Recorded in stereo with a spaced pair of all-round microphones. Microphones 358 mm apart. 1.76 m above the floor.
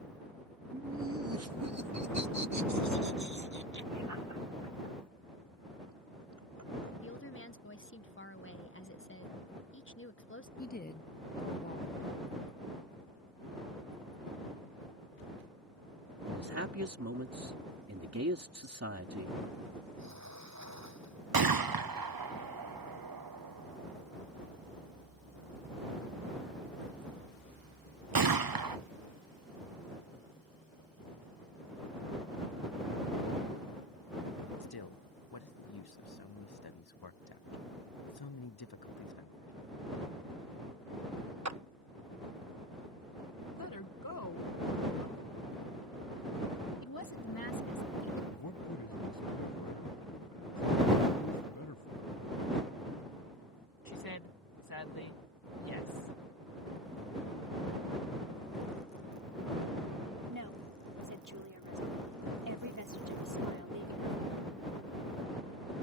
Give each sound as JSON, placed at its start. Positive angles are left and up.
{"t": 0.7, "sound": "laughter", "side_deg": -30}
{"t": 7.0, "sound": "a woman speaking", "side_deg": 35}
{"t": 10.6, "sound": "a woman speaking", "side_deg": 25}
{"t": 16.3, "sound": "a man speaking", "side_deg": -40}
{"t": 20.0, "sound": "a sliding door", "side_deg": -45}
{"t": 21.3, "sound": "a gunshot", "side_deg": -70}
{"t": 34.6, "sound": "a man speaking", "side_deg": 85}
{"t": 41.5, "sound": "a clap", "side_deg": -45}
{"t": 43.5, "sound": "a woman speaking", "side_deg": 60}
{"t": 46.8, "sound": "a woman speaking", "side_deg": 70}
{"t": 48.3, "sound": "a man speaking", "side_deg": 70}
{"t": 53.9, "sound": "a woman speaking", "side_deg": 70}
{"t": 60.3, "sound": "a woman speaking", "side_deg": -60}